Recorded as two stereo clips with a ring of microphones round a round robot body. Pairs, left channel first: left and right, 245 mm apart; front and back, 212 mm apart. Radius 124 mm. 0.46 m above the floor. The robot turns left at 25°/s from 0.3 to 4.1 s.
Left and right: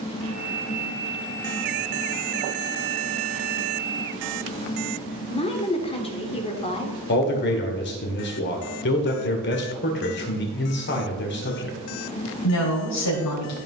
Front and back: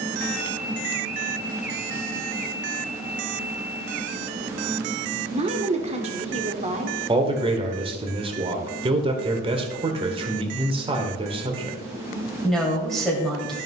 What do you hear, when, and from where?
5.3 s a woman speaking: 140° left, 1.4 m
7.1 s a man speaking: 120° left, 1.7 m
12.4 s a woman speaking: 90° left, 2.5 m